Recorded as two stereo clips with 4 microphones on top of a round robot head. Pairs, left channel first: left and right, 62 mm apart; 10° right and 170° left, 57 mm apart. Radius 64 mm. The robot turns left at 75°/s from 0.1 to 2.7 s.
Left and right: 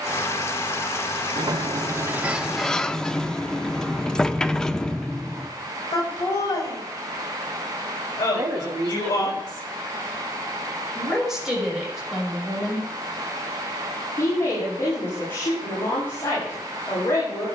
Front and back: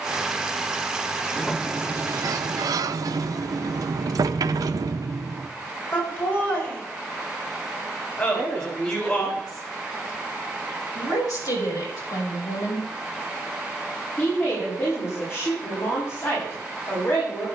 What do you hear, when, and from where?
1.4 s a sliding door: 90° right, 0.8 m; by 5.5 s 170° left, 0.8 m
5.9 s laughter: 50° left, 7.5 m
8.3 s a woman speaking: 90° right, 2 m
10.9 s a woman speaking: 5° right, 6 m
14.2 s a woman speaking: 35° left, 8 m